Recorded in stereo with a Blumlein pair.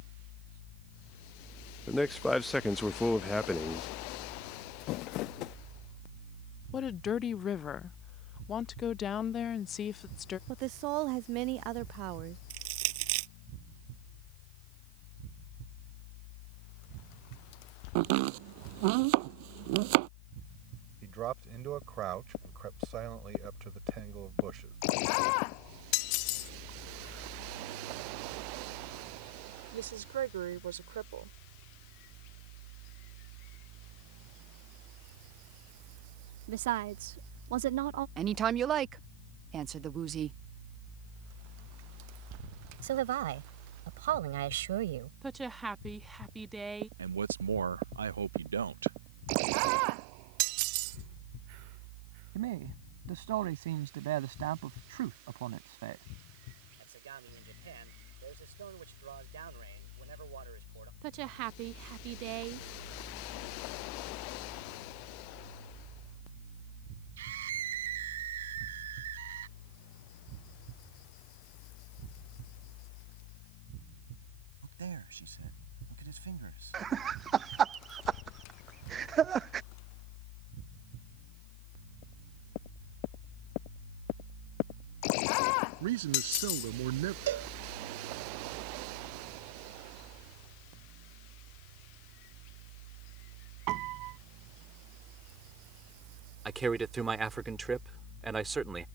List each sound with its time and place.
1.9 s a man speaking: 5° left
4.8 s crumpling: 40° left
6.7 s a woman speaking: 25° left
10.5 s a woman speaking: 40° right
12.5 s crushing: 45° right
17.9 s chopping: 45° right
21.0 s a man speaking: 35° right
29.7 s a woman speaking: 60° right
36.5 s a woman speaking: 55° right
38.2 s a woman speaking: 25° right
42.8 s a woman speaking: 55° right
45.2 s a woman speaking: 10° right
47.0 s a man speaking: 70° right
52.4 s a man speaking: 55° right
56.8 s a man speaking: 65° right
61.0 s a woman speaking: 45° right
67.2 s a scream: 60° right
74.6 s a man speaking: 70° right
76.7 s laughter: 25° right
85.8 s a man speaking: 55° right
87.3 s a cowbell: 60° right
93.7 s a piano: 40° right
96.5 s a man speaking: 15° right